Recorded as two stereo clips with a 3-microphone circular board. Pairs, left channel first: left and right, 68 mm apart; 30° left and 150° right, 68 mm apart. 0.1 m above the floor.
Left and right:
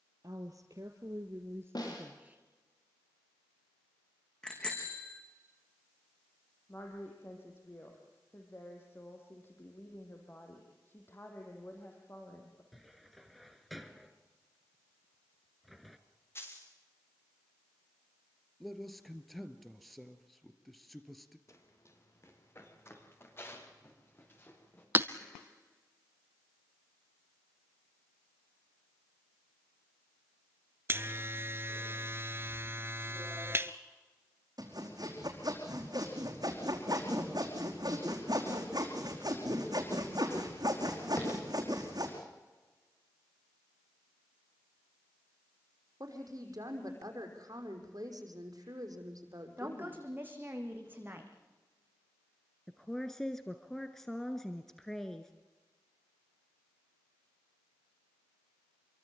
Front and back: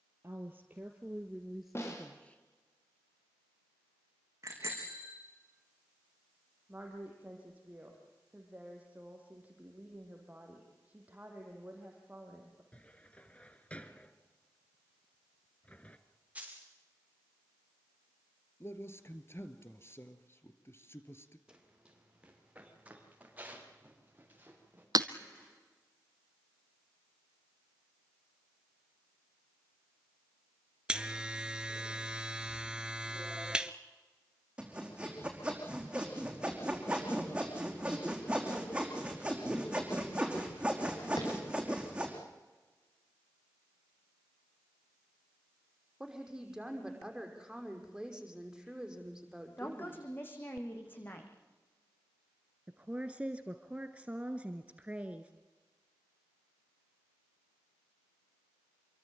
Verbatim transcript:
Alice carefully released the brush. Marguerite senses real. Her very soul seemed to be leaving her body. She tottered and would have fallen. Let us content ourselves with this superstition. What had he done but utter commonplaces and truisms about Don't divinity? Go to the missionary meeting tonight. The choruses were Cork songs in its praise.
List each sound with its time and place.
0.2 s a woman speaking: 100° right, 2 m; by 2.4 s 25° right, 1.5 m
1.8 s a snare drum: 80° left, 10 m
4.4 s a bicycle bell: 165° left, 5.5 m
6.7 s a woman speaking: 145° left, 5 m
12.7 s a cupboard door: straight ahead, 1.7 m
16.4 s a dropped coin: 145° left, 5 m
18.6 s a man speaking: straight ahead, 2.5 m
21.5 s running footsteps: 135° left, 5 m; by 24.9 s 150° left, 8 m
24.9 s breaking glass: 145° right, 1.4 m
30.9 s a buzzer: 80° right, 0.9 m
34.6 s sawing: 75° right, 4.5 m
41.2 s tapping: 45° left, 5 m
46.0 s a woman speaking: 70° right, 6 m
49.6 s a woman speaking: 30° right, 6 m
52.7 s a woman speaking: 170° left, 1.4 m